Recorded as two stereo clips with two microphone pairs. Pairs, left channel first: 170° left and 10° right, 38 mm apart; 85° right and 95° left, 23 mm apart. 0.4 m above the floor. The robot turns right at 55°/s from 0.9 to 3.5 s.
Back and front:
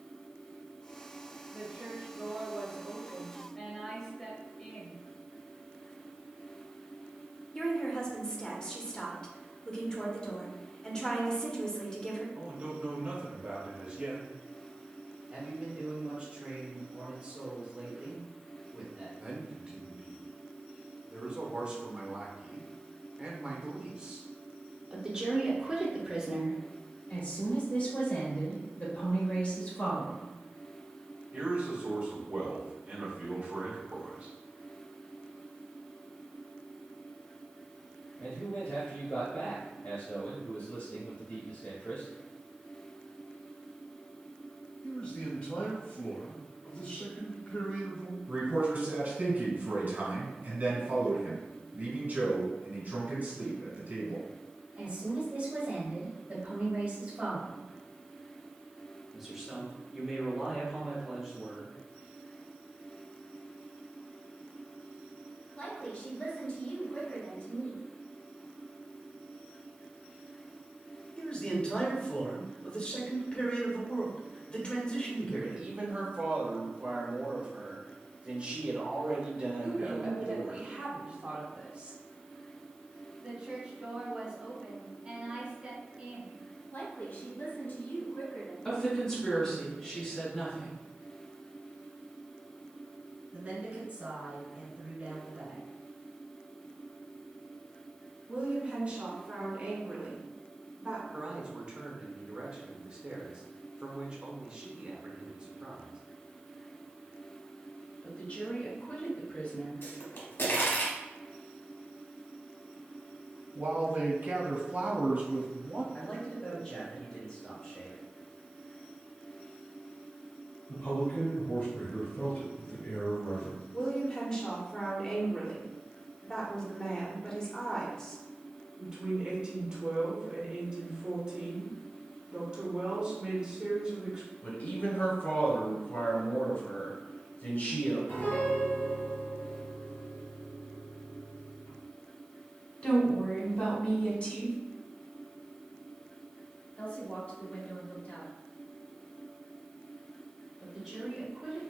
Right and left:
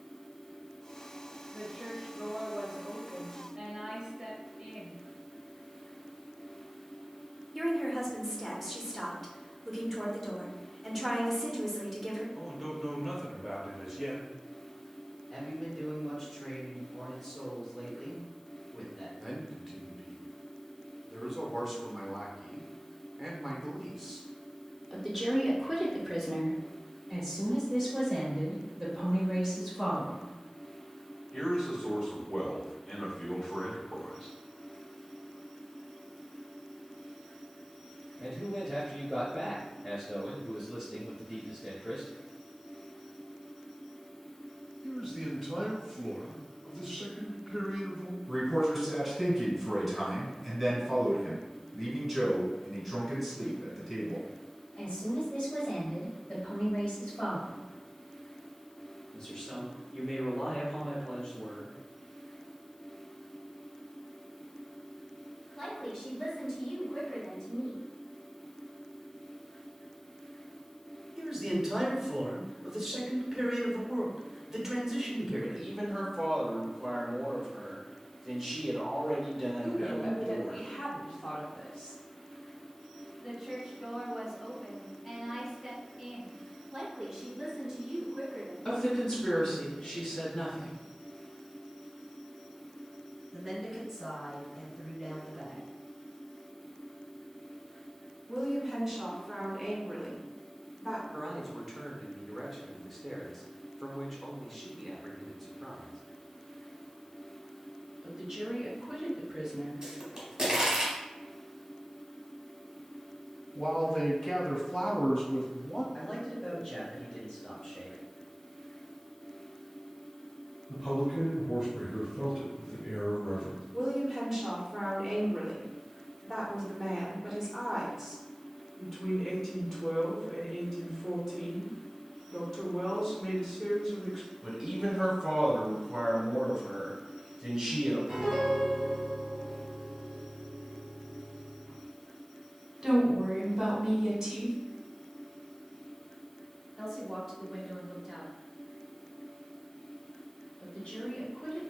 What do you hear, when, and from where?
1.5 s a woman speaking: 5° right, 0.8 m; by 5.1 s 105° left, 0.8 m
7.5 s a woman speaking: 170° right, 0.8 m
12.3 s a man speaking: 15° left, 0.9 m
15.3 s a man speaking: 35° right, 1.7 m
19.2 s a man speaking: 5° left, 0.8 m
24.9 s a woman speaking: 5° right, 0.8 m
27.1 s a woman speaking: 170° right, 1.6 m
31.3 s a man speaking: 40° right, 1.4 m
38.2 s a man speaking: 155° left, 1.2 m
44.8 s a man speaking: straight behind, 1.3 m
48.3 s a man speaking: 5° left, 1.8 m
54.8 s a woman speaking: 55° right, 1.7 m
59.1 s a man speaking: 85° right, 0.8 m
65.6 s a woman speaking: 145° right, 1.8 m
71.2 s a man speaking: 145° left, 0.9 m
75.4 s a man speaking: straight ahead, 1.1 m
79.6 s a woman speaking: 50° right, 1.6 m
83.2 s a woman speaking: 15° left, 1.2 m
86.7 s a woman speaking: 160° left, 1.8 m
88.7 s a woman speaking: 135° right, 1.3 m
93.3 s a woman speaking: 5° left, 1.8 m
98.3 s a woman speaking: 25° left, 1.3 m
101.1 s a man speaking: 5° left, 0.8 m
108.0 s a woman speaking: 150° left, 1.1 m
109.8 s a pop: 165° left, 1.1 m
113.5 s a man speaking: 35° right, 1.7 m
115.9 s a man speaking: 135° right, 1.3 m
120.7 s a man speaking: 150° left, 1.1 m
123.7 s a woman speaking: 175° left, 0.8 m
128.8 s a woman speaking: 40° right, 1.3 m
134.4 s a man speaking: 150° left, 1.6 m
138.1 s a piano: 155° left, 1.4 m
142.8 s a woman speaking: 140° left, 1.3 m
146.8 s a woman speaking: 165° right, 1.2 m
150.6 s a woman speaking: 90° right, 1.4 m